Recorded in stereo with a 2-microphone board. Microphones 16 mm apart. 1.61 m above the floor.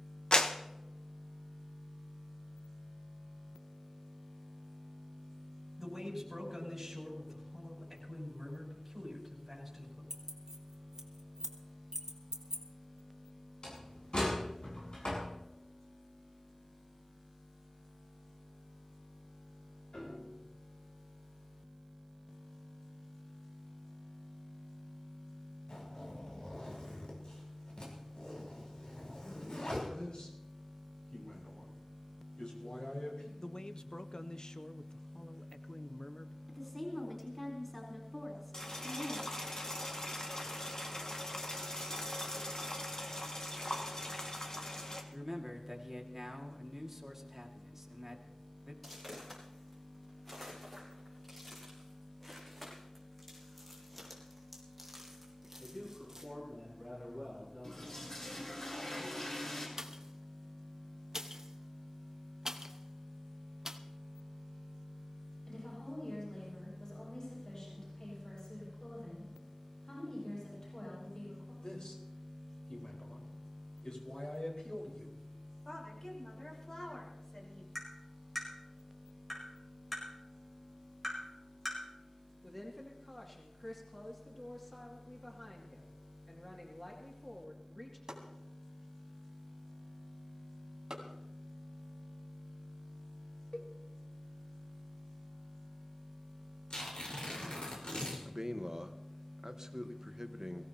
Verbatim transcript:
The waves broke on this shore with a hollow, echoing murmur peculiar to the vast and close. This, he went on, is why I appear. The waves broke on this shore with the hollow, echoing murmur. At the same moment, he found himself in a forest. He remembered that he had now a new source of happiness, and that... that they do perform that rather well, don't they? This, he went on, is why I appeal to you. Father, give Mother a flower, said he. With infinite caution, Chris closed the door silently behind him and, running lightly forward, reached... A Bane law absolutely prohibiting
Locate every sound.
0.3 s a clap: 55° left (ahead or behind), 1.0 m
5.8 s a man speaking: 10° right (ahead or behind), 6 m
10.1 s keys jangling: 35° right (ahead or behind), 2 m
13.6 s a door slam: 60° left (ahead or behind), 8.5 m
19.9 s a piano: 80° left, 7 m
25.7 s a zipper: 60° left (ahead or behind), 4.5 m
29.9 s a man speaking: 65° left (ahead or behind), 6 m
33.4 s a man speaking: 50° left (ahead or behind), 0.6 m
36.5 s a woman speaking: 5° left (ahead or behind), 3.5 m
38.5 s boiling: 40° left (ahead or behind), 1.7 m
45.1 s a man speaking: 20° right (ahead or behind), 2 m
48.8 s footsteps: 25° left (ahead or behind), 9.5 m; by 56.3 s 35° right (ahead or behind), 2.5 m
55.6 s a man speaking: 20° left (ahead or behind), 7.5 m
57.6 s a toilet flushing: 40° left (ahead or behind), 4.5 m
59.8 s a pop: 35° right (ahead or behind), 1.0 m
65.5 s a woman speaking: 35° left (ahead or behind), 8.5 m
71.6 s a man speaking: 65° left (ahead or behind), 4.5 m
75.7 s a woman speaking: 35° left (ahead or behind), 4 m
77.8 s tapping: 5° left (ahead or behind), 5.5 m
82.4 s a woman speaking: 5° left (ahead or behind), 2 m
88.1 s chopping: 50° right (ahead or behind), 3 m
93.5 s a cowbell: 75° left (ahead or behind), 1.6 m
96.7 s tearing paper: 80° left, 4.5 m
98.2 s a man speaking: 35° right (ahead or behind), 1.1 m